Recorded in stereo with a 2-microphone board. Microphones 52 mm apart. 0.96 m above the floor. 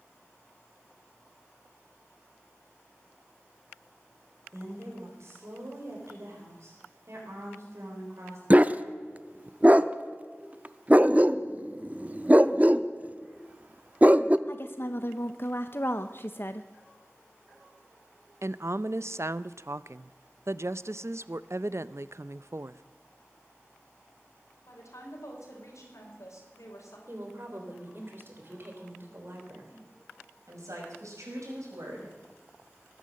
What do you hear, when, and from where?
4.5 s a woman speaking: 65° right (ahead or behind), 3.5 m
8.5 s a dog barking: 30° right (ahead or behind), 0.5 m
14.5 s a woman speaking: 45° left (ahead or behind), 0.6 m
18.4 s a woman speaking: 65° right (ahead or behind), 0.5 m
24.7 s a woman speaking: 75° left (ahead or behind), 4.5 m
27.1 s a woman speaking: 45° right (ahead or behind), 3.5 m
30.5 s a woman speaking: 85° right, 6 m